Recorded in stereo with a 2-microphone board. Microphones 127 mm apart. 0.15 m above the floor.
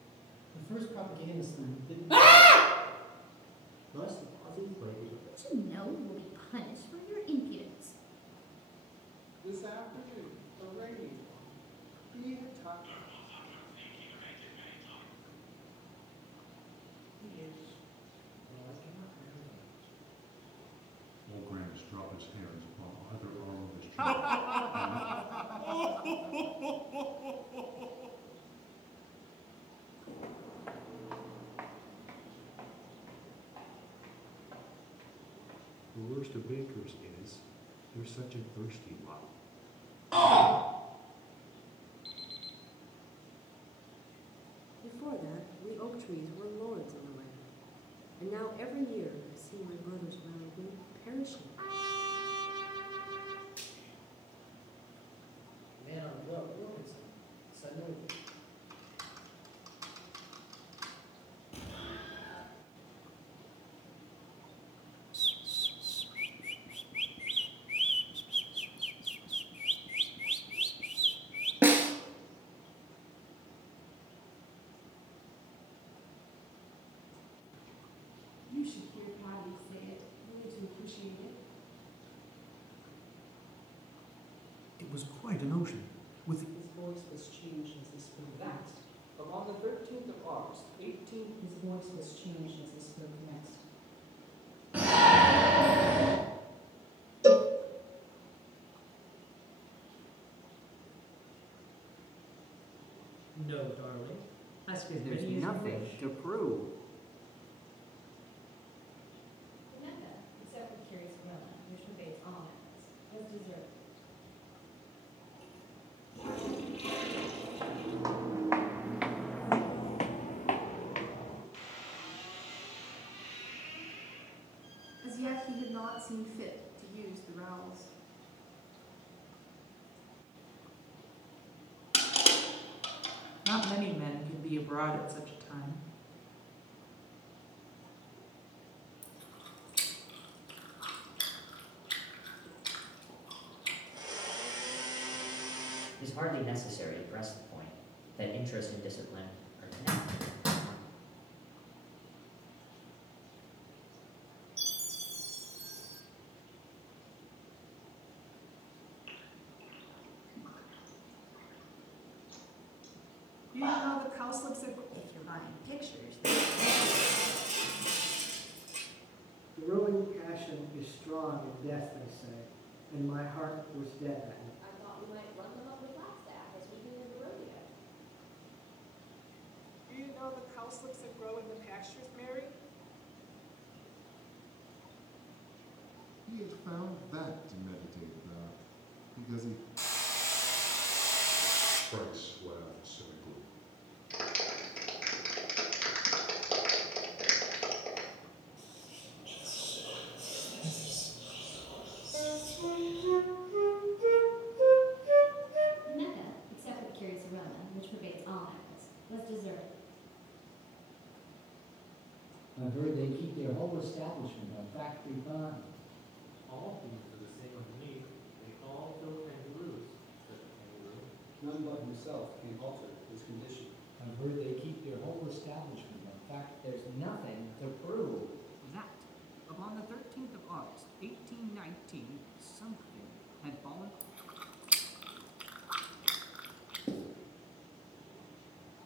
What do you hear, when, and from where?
0.5 s a man speaking: 25° left (ahead or behind), 3.5 m; by 2.0 s 45° left (ahead or behind), 5 m
2.1 s a scream: 45° left (ahead or behind), 2.5 m
3.9 s a man speaking: 35° right (ahead or behind), 1.8 m
5.2 s a woman speaking: 20° left (ahead or behind), 1.8 m
9.4 s a woman speaking: 45° right (ahead or behind), 3.5 m
12.8 s whispering: 60° left (ahead or behind), 3 m
17.2 s a man speaking: 5° left (ahead or behind), 4.5 m
21.3 s a man speaking: 40° right (ahead or behind), 2 m
24.0 s laughter: centre (ahead or behind), 1.1 m
30.1 s footsteps: 80° left, 0.5 m; by 35.6 s 25° right (ahead or behind), 6 m
35.9 s a man speaking: 5° left (ahead or behind), 1.6 m
40.1 s a shout: 5° right (ahead or behind), 2.5 m
42.0 s an alarm clock: 45° right (ahead or behind), 1.4 m
44.8 s a woman speaking: 25° left (ahead or behind), 1.2 m
51.6 s a trumpet: 40° right (ahead or behind), 0.8 m
53.6 s frying: 15° left (ahead or behind), 4.5 m
55.8 s a man speaking: 65° left (ahead or behind), 3.5 m
58.1 s typing on a keyboard: 25° right (ahead or behind), 1.7 m
61.5 s an explosion: 60° left (ahead or behind), 1.7 m
65.1 s a bird: 75° left (ahead or behind), 0.5 m
71.6 s a snare drum: 15° right (ahead or behind), 1.2 m
78.5 s a woman speaking: 45° left (ahead or behind), 2.5 m
84.8 s a man speaking: 20° left (ahead or behind), 1.1 m
86.5 s a woman speaking: 70° left (ahead or behind), 4 m
88.3 s a man speaking: 45° right (ahead or behind), 5 m
91.4 s a woman speaking: 65° right (ahead or behind), 4 m
94.7 s a shout: 10° right (ahead or behind), 1.7 m
97.2 s a cowbell: 25° right (ahead or behind), 0.6 m
103.3 s a woman speaking: 45° left (ahead or behind), 2 m
105.0 s a man speaking: 15° left (ahead or behind), 1.2 m
109.7 s a woman speaking: 65° left (ahead or behind), 3.5 m
114.1 s a toilet flushing: 60° left (ahead or behind), 1.6 m
117.0 s footsteps: 35° right (ahead or behind), 2.5 m; by 121.4 s 65° left (ahead or behind), 1.5 m
121.5 s a squeak: 65° left (ahead or behind), 3 m
125.0 s a woman speaking: 20° right (ahead or behind), 1.2 m
131.9 s crushing: 55° left (ahead or behind), 1.3 m
133.4 s a woman speaking: 15° left (ahead or behind), 1.6 m
139.0 s chewing: 35° left (ahead or behind), 2 m
143.9 s a blender: 35° right (ahead or behind), 2 m
146.0 s a man speaking: 30° left (ahead or behind), 3.5 m
149.7 s a zipper: 10° right (ahead or behind), 3 m
154.6 s a chime: 55° right (ahead or behind), 1.1 m
159.1 s a gasp: 45° left (ahead or behind), 4 m
163.5 s a woman speaking: 15° right (ahead or behind), 1.9 m
164.9 s a woman speaking: 30° left (ahead or behind), 1.8 m
166.2 s breaking glass: 70° right (ahead or behind), 2.5 m
169.6 s a man speaking: 10° right (ahead or behind), 2.0 m
174.6 s a woman speaking: 35° right (ahead or behind), 5 m
179.9 s a woman speaking: 20° left (ahead or behind), 1.2 m
186.3 s a man speaking: 30° right (ahead or behind), 1.4 m
189.8 s hammering: 25° left (ahead or behind), 1.5 m
191.9 s a man speaking: 35° right (ahead or behind), 1.9 m
194.1 s a clap: 10° left (ahead or behind), 2.5 m
198.6 s whispering: 65° left (ahead or behind), 3 m
202.1 s a flute: 80° right, 1.6 m
205.9 s a woman speaking: 70° left (ahead or behind), 4.5 m
212.6 s a man speaking: 45° left (ahead or behind), 2.5 m
216.5 s a man speaking: 40° left (ahead or behind), 2 m
221.4 s a man speaking: 15° right (ahead or behind), 4 m
224.0 s a man speaking: 65° right (ahead or behind), 3.5 m
226.6 s a man speaking: 75° left (ahead or behind), 4 m
228.6 s a man speaking: centre (ahead or behind), 1.2 m
234.0 s chewing: 10° right (ahead or behind), 0.9 m
236.9 s writing: 20° left (ahead or behind), 2.5 m